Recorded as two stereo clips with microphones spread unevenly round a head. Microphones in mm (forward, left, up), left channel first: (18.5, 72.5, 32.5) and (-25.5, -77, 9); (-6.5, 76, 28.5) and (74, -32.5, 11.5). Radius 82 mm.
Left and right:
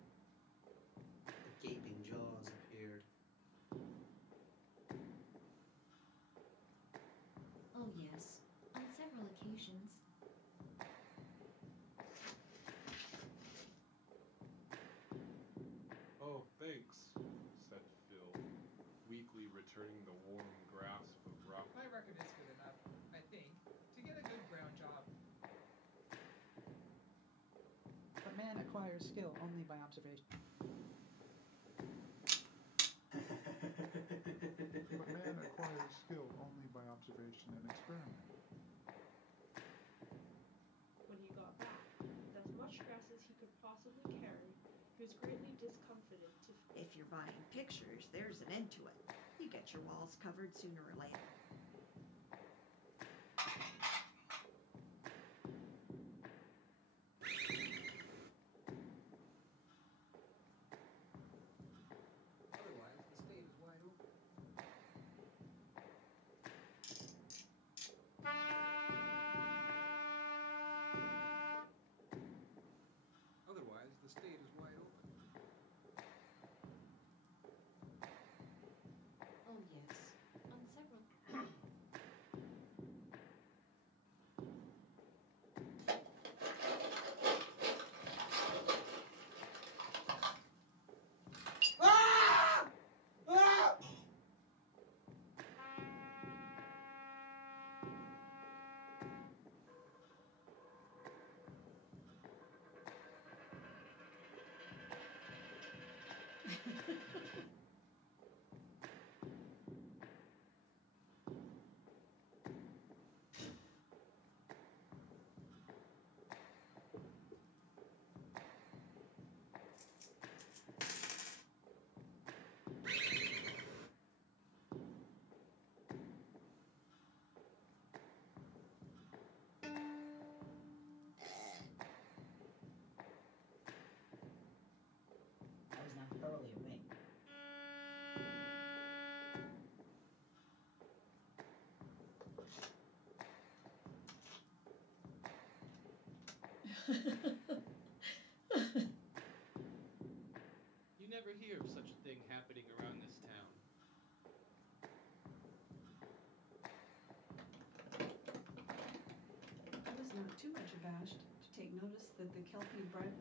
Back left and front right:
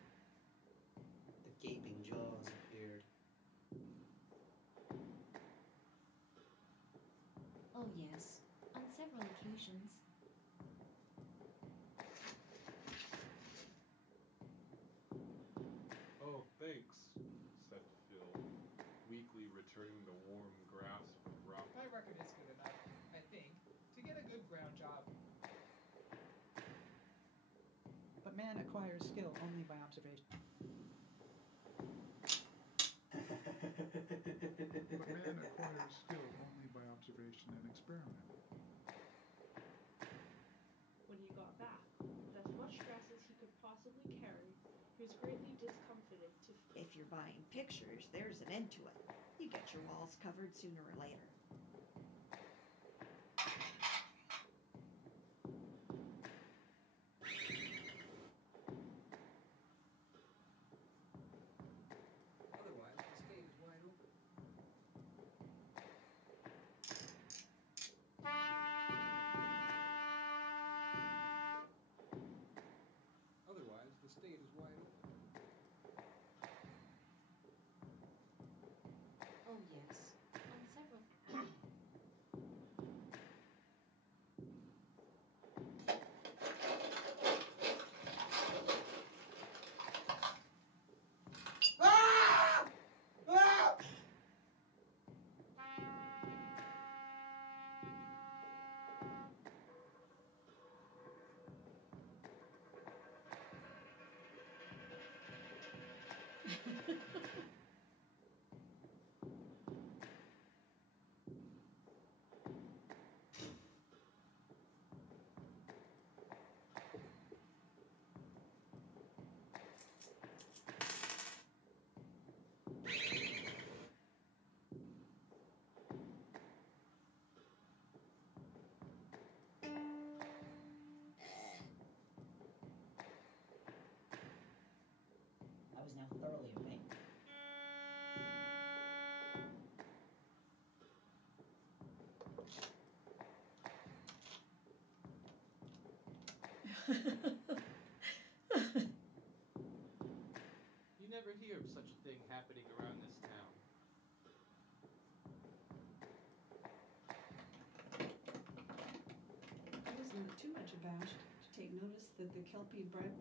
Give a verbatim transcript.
The gaping jaws appeared. Oh, yes, on several occasions. Oh, thanks, said Phil, weakly returning the warm grasp of Robert. My record is good enough, I think, to get a good ground job. But man acquires skill only by observation. But man acquires skill only by observation and experiment. When he got back, with as much grass as he could possibly carry, he was greatly discomfited to f- If you're buying pictures, there's an end to it. You get your walls covered sooner or later. Otherwise, the state is wide open. Otherwise, the state is wide open. Oh, yes, on several... I was now thoroughly awake. You never hear of such a thing happening around this town. I was not too much abashed to take notice that the Kelpie bribe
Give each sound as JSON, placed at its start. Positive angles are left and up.
{"t": 1.4, "sound": "a man speaking", "azimuth_deg": 90, "distance_m": 1.3}
{"t": 7.7, "sound": "a woman speaking", "azimuth_deg": 85, "distance_m": 1.0}
{"t": 12.0, "sound": "scissors", "azimuth_deg": 115, "distance_m": 0.9}
{"t": 16.2, "sound": "a man speaking", "azimuth_deg": -165, "distance_m": 1.0}
{"t": 21.7, "sound": "a woman speaking", "azimuth_deg": 100, "distance_m": 1.4}
{"t": 28.2, "sound": "a man speaking", "azimuth_deg": -65, "distance_m": 0.5}
{"t": 30.3, "sound": "a camera shutter", "azimuth_deg": -105, "distance_m": 0.6}
{"t": 33.1, "sound": "laughter", "azimuth_deg": 105, "distance_m": 1.5}
{"t": 35.0, "sound": "a man speaking", "azimuth_deg": 145, "distance_m": 0.5}
{"t": 41.1, "sound": "a woman speaking", "azimuth_deg": -80, "distance_m": 1.2}
{"t": 46.8, "sound": "a woman speaking", "azimuth_deg": 85, "distance_m": 0.5}
{"t": 53.4, "sound": "dishes clattering", "azimuth_deg": -25, "distance_m": 1.6}
{"t": 57.2, "sound": "a bird", "azimuth_deg": -110, "distance_m": 0.6}
{"t": 62.6, "sound": "a man speaking", "azimuth_deg": -40, "distance_m": 1.4}
{"t": 66.8, "sound": "cutlery clinking", "azimuth_deg": 20, "distance_m": 1.0}
{"t": 68.2, "sound": "a trumpet", "azimuth_deg": 85, "distance_m": 1.4}
{"t": 73.5, "sound": "a man speaking", "azimuth_deg": -110, "distance_m": 0.6}
{"t": 79.5, "sound": "a woman speaking", "azimuth_deg": 5, "distance_m": 1.0}
{"t": 81.1, "sound": "a cough", "azimuth_deg": -10, "distance_m": 1.6}
{"t": 85.8, "sound": "dishes clattering", "azimuth_deg": -70, "distance_m": 1.3}
{"t": 91.8, "sound": "a scream", "azimuth_deg": -55, "distance_m": 1.5}
{"t": 93.8, "sound": "a clunk", "azimuth_deg": -30, "distance_m": 1.6}
{"t": 95.5, "sound": "a trumpet", "azimuth_deg": -40, "distance_m": 0.8}
{"t": 99.7, "sound": "a dropped coin", "azimuth_deg": 160, "distance_m": 0.9}
{"t": 106.4, "sound": "a giggle", "azimuth_deg": 0, "distance_m": 1.0}
{"t": 113.3, "sound": "a camera shutter", "azimuth_deg": 105, "distance_m": 1.4}
{"t": 116.9, "sound": "a dropped coin", "azimuth_deg": 55, "distance_m": 0.9}
{"t": 122.8, "sound": "a bird", "azimuth_deg": -100, "distance_m": 0.8}
{"t": 129.6, "sound": "a guitar", "azimuth_deg": 160, "distance_m": 1.1}
{"t": 131.2, "sound": "a squeak", "azimuth_deg": -170, "distance_m": 0.7}
{"t": 135.7, "sound": "a man speaking", "azimuth_deg": -15, "distance_m": 1.7}
{"t": 137.3, "sound": "a violin", "azimuth_deg": -15, "distance_m": 1.2}
{"t": 142.2, "sound": "keys jangling", "azimuth_deg": 0, "distance_m": 0.7}
{"t": 146.6, "sound": "a giggle", "azimuth_deg": 20, "distance_m": 0.7}
{"t": 151.0, "sound": "a man speaking", "azimuth_deg": -115, "distance_m": 0.6}
{"t": 157.4, "sound": "crumpling", "azimuth_deg": -80, "distance_m": 1.3}
{"t": 159.8, "sound": "a woman speaking", "azimuth_deg": -25, "distance_m": 1.8}